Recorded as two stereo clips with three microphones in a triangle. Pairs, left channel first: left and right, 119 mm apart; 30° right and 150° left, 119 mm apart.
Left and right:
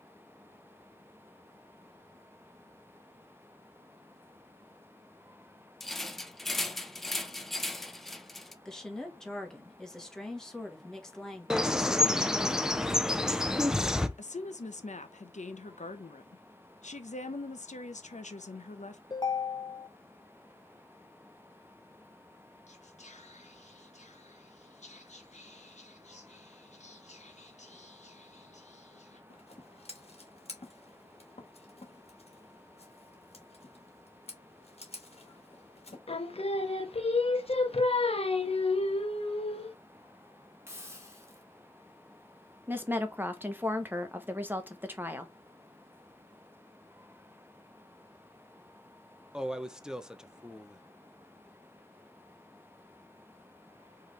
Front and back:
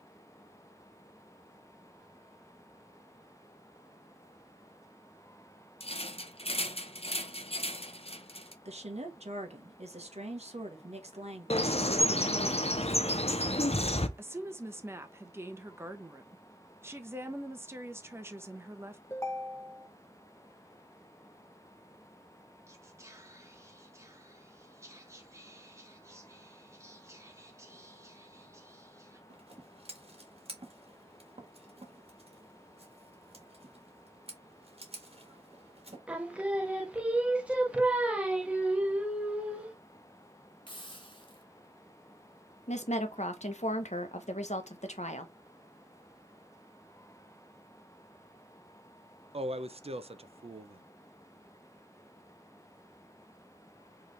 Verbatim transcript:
The Chinook jargon is a strange sort of mixed language. As soon as Miss Mapp had gained her garden room, she examined the mysterious treasures in her left... I'm gonna be so bright. Miss Meadowcroft informed her of the result of the trial. Oh, I was still such a fool.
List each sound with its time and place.
5.8 s a rattle: straight ahead, 0.6 m
8.7 s a woman speaking: 175° left, 1.2 m
11.5 s a bird: 5° right, 0.5 m
14.2 s a woman speaking: 80° left, 0.7 m
19.1 s a ringtone: 35° left, 0.7 m
22.7 s whispering: 85° left, 1.4 m
29.3 s scissors: 120° left, 1.2 m
36.1 s singing: 70° left, 0.8 m
40.7 s a hiss: 35° right, 1.0 m
42.7 s a woman speaking: 15° right, 0.9 m
49.3 s a man speaking: 175° right, 0.6 m